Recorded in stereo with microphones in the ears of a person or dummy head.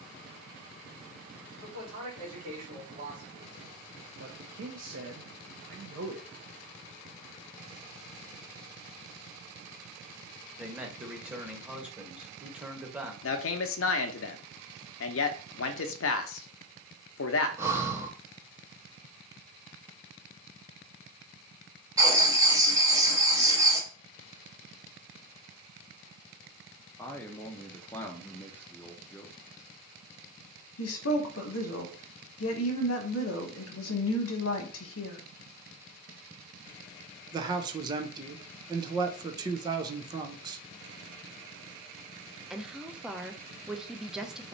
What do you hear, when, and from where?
1.6 s a man speaking: 45° right (ahead or behind), 2.5 m
4.2 s a man speaking: 55° right (ahead or behind), 0.9 m
10.6 s a man speaking: 10° right (ahead or behind), 1.0 m
13.2 s a man speaking: 65° left (ahead or behind), 0.8 m
17.6 s breathing: 15° right (ahead or behind), 0.9 m
22.0 s writing: 20° right (ahead or behind), 1.3 m
27.0 s a man speaking: 10° left (ahead or behind), 0.7 m
30.8 s a woman speaking: 80° left, 1.0 m
37.3 s a man speaking: 20° right (ahead or behind), 0.6 m
42.5 s a woman speaking: centre (ahead or behind), 0.6 m